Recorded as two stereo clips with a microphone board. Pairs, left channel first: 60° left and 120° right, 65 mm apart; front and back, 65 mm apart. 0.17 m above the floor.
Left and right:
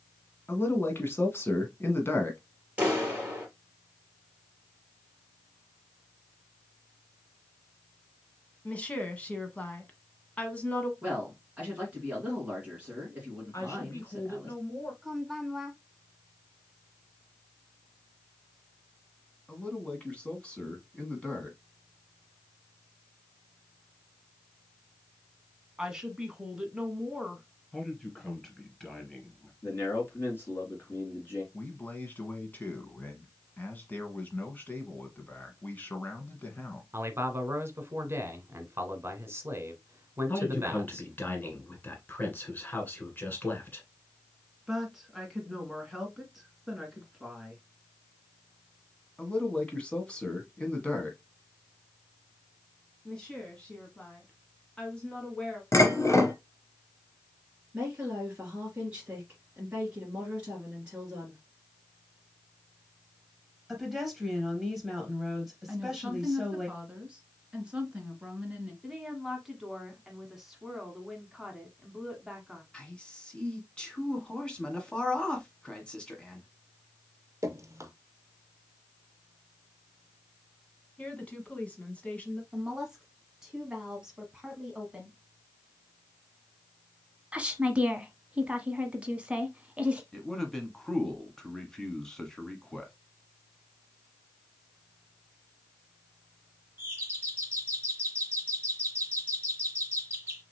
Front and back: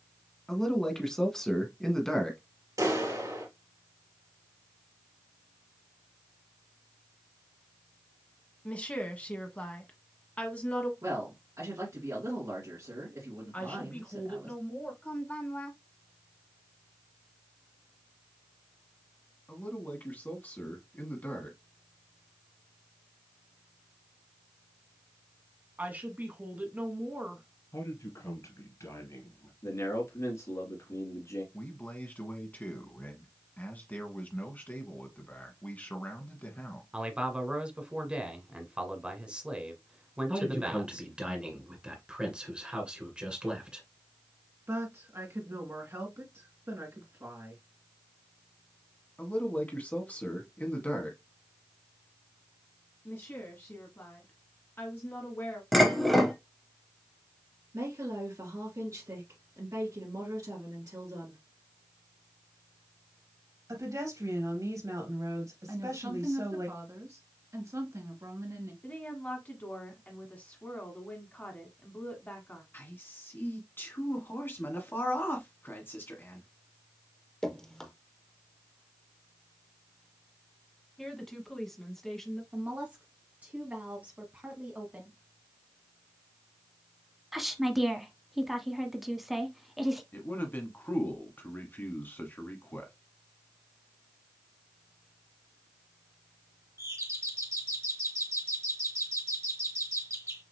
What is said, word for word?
A little like yourself, sir, in the dark. "Monsieur," she replied, "I was not a—" "Well, I should like to be a little larger, sir, if you wouldn't "I shall mind," said behold it no Alice. more." こんばんは。A little like yourself, sir, in the dark. "I should behold it no more." How did you come to be dining? The narrow peninsula between the James. We blazed away too, and as there was no stable at the back, we surrounded the house. Ali Baba rose before day, and followed by his slave, went How to the baths. How did you come to be dining with that prince whose house you had just left? But I could no more help it than I could fly. A little like yourself, sir, in the dark. "Monsieur," she replied, "I was not aware of—" Make a loaf a half inch thick and bake in a moderate oven until done. A pedestrian on these mountain roads, especially so late. I know something of the fathers and something of Roman iniquity. Then he unlocked a door, and with a swirl the wind caught it and blew it back on. "I see two horsemen afar off," cried Sister Anne. Here the two policemen stationed the, the mollusk's two valves were partly open. "Hush, my dear," he thought he heard the Jew say. It is. It would have been cruel to refuse such a request.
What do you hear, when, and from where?
0.5 s a man speaking: 80° left, 1.2 m
2.8 s a clap: 175° left, 3 m
8.7 s a woman speaking: 30° left, 1.1 m
11.0 s a man speaking: 175° left, 2.5 m
13.5 s a woman speaking: 60° left, 2 m
15.0 s a woman speaking: 30° right, 1.1 m
19.5 s a man speaking: 15° left, 1.8 m
25.8 s a woman speaking: 175° left, 1.1 m
27.7 s a man speaking: 15° right, 2.5 m
29.6 s a man speaking: 15° left, 2.5 m
31.5 s a man speaking: 35° left, 1.2 m
36.9 s a man speaking: 115° right, 1.3 m
40.3 s a man speaking: 110° left, 1.8 m
44.7 s a woman speaking: 155° left, 1.9 m
49.2 s a man speaking: 15° left, 1.4 m
53.0 s a woman speaking: 5° right, 1.2 m
55.7 s dishes clattering: 90° left, 1.6 m
57.7 s a woman speaking: 170° left, 2.5 m
63.7 s a woman speaking: 160° left, 3 m
65.7 s a woman speaking: 170° left, 1.8 m
68.8 s a woman speaking: 40° right, 1.2 m
72.7 s a man speaking: 5° right, 1.5 m
77.4 s dripping: 80° right, 0.8 m
81.0 s a woman speaking: 80° left, 1.3 m
82.5 s a woman speaking: 175° left, 1.1 m
87.3 s a woman speaking: 100° right, 1.0 m
90.1 s a man speaking: 15° right, 1.2 m
96.8 s a doorbell: 170° right, 3 m